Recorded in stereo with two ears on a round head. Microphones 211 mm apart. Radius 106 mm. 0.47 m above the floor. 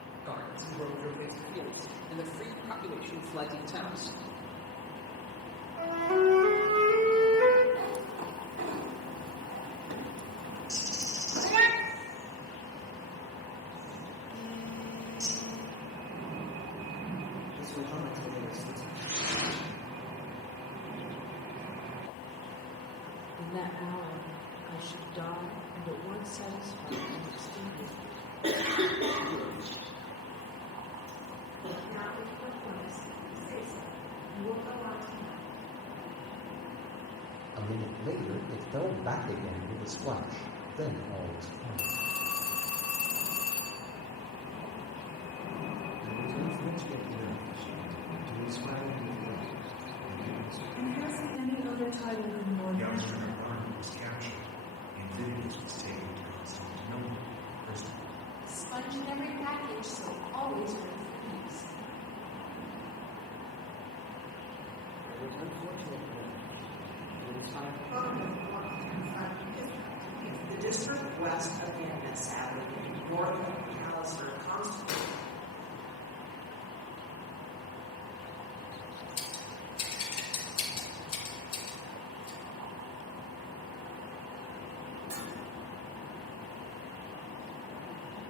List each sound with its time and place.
0.2 s a man speaking: 15° right (ahead or behind), 2.5 m; by 4.2 s 20° left (ahead or behind), 1.5 m
5.8 s a flute: 35° right (ahead or behind), 0.8 m
7.8 s a cat meowing: 60° right (ahead or behind), 0.8 m
10.7 s a bird: 15° right (ahead or behind), 2.5 m
14.3 s a phone buzzing: 50° left (ahead or behind), 2.5 m
17.6 s a man speaking: 15° right (ahead or behind), 4 m
18.9 s dripping: 55° right (ahead or behind), 4.5 m
23.4 s a woman speaking: 20° left (ahead or behind), 1.3 m
26.9 s a cough: 25° right (ahead or behind), 1.5 m
31.9 s a woman speaking: 20° right (ahead or behind), 5 m
37.6 s a man speaking: 25° right (ahead or behind), 1.2 m
41.8 s a phone ringing: 30° left (ahead or behind), 1.7 m
46.0 s a man speaking: 65° right (ahead or behind), 2.5 m
50.8 s a woman speaking: 10° left (ahead or behind), 2.0 m
52.8 s a man speaking: 60° right (ahead or behind), 1.5 m
58.4 s a woman speaking: 20° left (ahead or behind), 4.5 m
65.0 s a man speaking: 10° right (ahead or behind), 1.3 m
67.9 s a woman speaking: 45° right (ahead or behind), 4 m
70.5 s a woman speaking: 50° right (ahead or behind), 1.9 m
74.9 s a gunshot: 75° left (ahead or behind), 0.6 m
79.2 s scissors: 25° left (ahead or behind), 2 m
85.1 s dishes clattering: 55° right (ahead or behind), 4.5 m